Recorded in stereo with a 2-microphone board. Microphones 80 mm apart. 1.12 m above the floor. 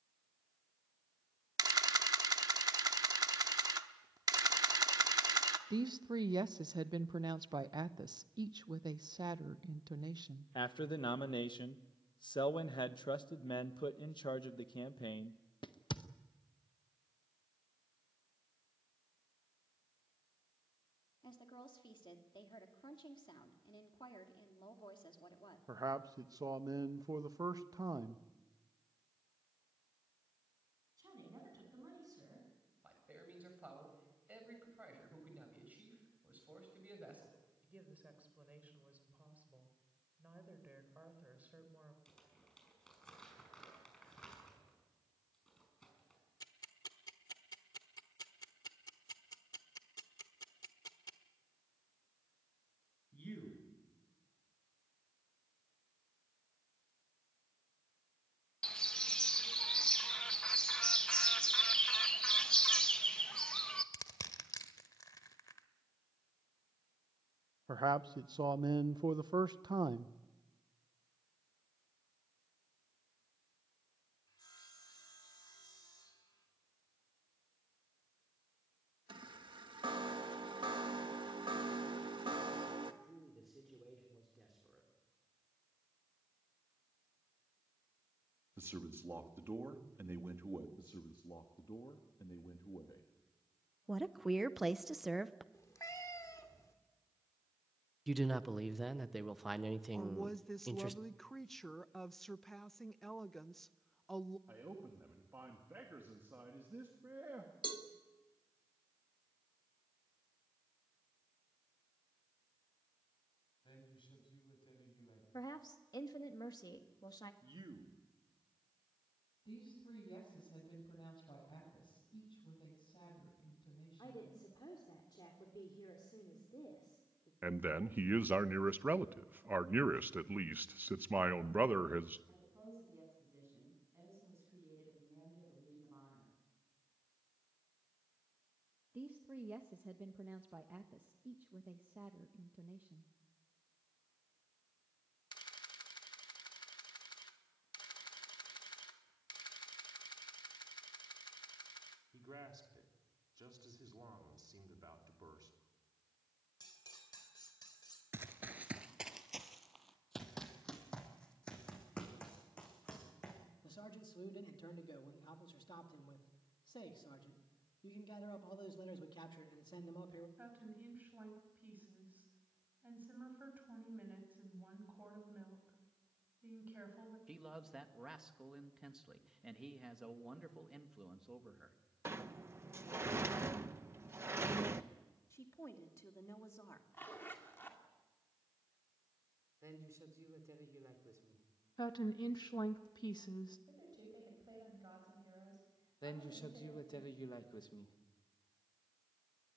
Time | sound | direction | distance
1.6 | a camera shutter | 50° right (ahead or behind) | 0.9 m
5.7 | a woman speaking | 60° right (ahead or behind) | 0.7 m
10.6 | a man speaking | 70° left (ahead or behind) | 0.7 m
15.6 | a crack | 85° left | 0.6 m
21.2 | a woman speaking | 80° left | 2.5 m
25.7 | a man speaking | 45° right (ahead or behind) | 0.8 m
31.0 | a woman speaking | 50° right (ahead or behind) | 9.5 m
32.8 | a man speaking | 20° right (ahead or behind) | 7 m
37.6 | a woman speaking | 20° right (ahead or behind) | 4 m
42.0 | crumpling | 10° left (ahead or behind) | 5.5 m
46.4 | ticking | 55° left (ahead or behind) | 1.1 m
53.1 | a man speaking | 20° left (ahead or behind) | 10 m
58.6 | a bird | 10° left (ahead or behind) | 1.1 m
63.9 | crushing | 50° left (ahead or behind) | 1.2 m
67.7 | a man speaking | 60° right (ahead or behind) | 0.5 m
74.3 | sawing | 65° left (ahead or behind) | 3 m
79.1 | a chime | 80° right | 1.3 m
83.0 | a man speaking | centre (ahead or behind) | 3.5 m
88.6 | a man speaking | 30° right (ahead or behind) | 1.7 m
90.8 | a man speaking | 60° left (ahead or behind) | 1.3 m
93.9 | a woman speaking | centre (ahead or behind) | 0.6 m
95.5 | a cat meowing | 45° left (ahead or behind) | 1.8 m
98.1 | a man speaking | centre (ahead or behind) | 0.8 m
99.9 | a woman speaking | 5° left (ahead or behind) | 0.7 m
104.5 | a man speaking | 30° right (ahead or behind) | 2 m
107.6 | a cowbell | 80° right | 1.7 m
113.6 | a man speaking | 80° left | 7.5 m
115.3 | a woman speaking | 55° left (ahead or behind) | 1.8 m
117.4 | a man speaking | 70° right (ahead or behind) | 2.5 m
119.5 | a woman speaking | 80° left | 7 m
124.0 | a woman speaking | 65° left (ahead or behind) | 2.5 m
127.4 | a man speaking | 20° right (ahead or behind) | 0.7 m
132.3 | a woman speaking | 30° right (ahead or behind) | 9 m
138.9 | a woman speaking | 25° right (ahead or behind) | 1.1 m
145.3 | a camera shutter | 65° left (ahead or behind) | 1.4 m
152.1 | a man speaking | 55° right (ahead or behind) | 2.5 m
156.6 | cutlery clinking | 60° left (ahead or behind) | 3.5 m
158.1 | running footsteps | 30° right (ahead or behind) | 1.2 m
163.6 | a man speaking | 75° left (ahead or behind) | 2 m
170.4 | a woman speaking | 25° right (ahead or behind) | 6 m
177.3 | a man speaking | 10° right (ahead or behind) | 1.9 m
182.1 | a sliding door | 30° right (ahead or behind) | 0.8 m
185.3 | a woman speaking | 35° left (ahead or behind) | 2.5 m
186.9 | a zipper | 25° left (ahead or behind) | 2.5 m
189.6 | a man speaking | 40° right (ahead or behind) | 3.5 m
191.8 | a woman speaking | 60° left (ahead or behind) | 1.4 m
193.7 | a woman speaking | 60° right (ahead or behind) | 6 m
196.0 | a man speaking | 65° left (ahead or behind) | 1.6 m